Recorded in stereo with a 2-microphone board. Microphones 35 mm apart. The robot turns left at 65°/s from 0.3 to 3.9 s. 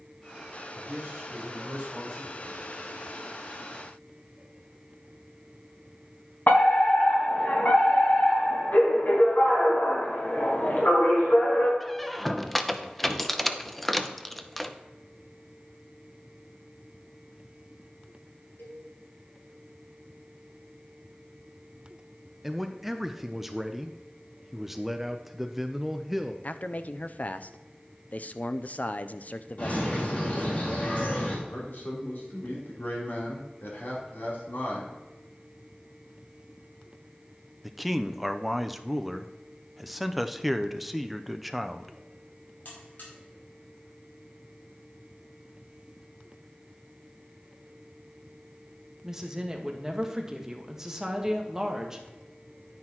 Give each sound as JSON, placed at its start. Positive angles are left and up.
{"t": 0.8, "sound": "a man speaking", "azimuth_deg": -60, "distance_m": 4.5}
{"t": 6.5, "sound": "a fire alarm", "side_deg": 70, "distance_m": 3.5}
{"t": 11.8, "sound": "a squeak", "side_deg": 0, "distance_m": 0.6}
{"t": 18.6, "sound": "a cowbell", "side_deg": 70, "distance_m": 2.5}
{"t": 22.4, "sound": "a man speaking", "side_deg": -10, "distance_m": 0.6}
{"t": 26.4, "sound": "a man speaking", "side_deg": 50, "distance_m": 0.5}
{"t": 29.6, "sound": "a bird", "side_deg": 40, "distance_m": 3.0}
{"t": 31.5, "sound": "a man speaking", "side_deg": 85, "distance_m": 3.5}
{"t": 37.6, "sound": "a man speaking", "side_deg": -5, "distance_m": 0.6}
{"t": 42.6, "sound": "a buzzer", "side_deg": 60, "distance_m": 4.5}
{"t": 49.0, "sound": "a woman speaking", "side_deg": -20, "distance_m": 1.5}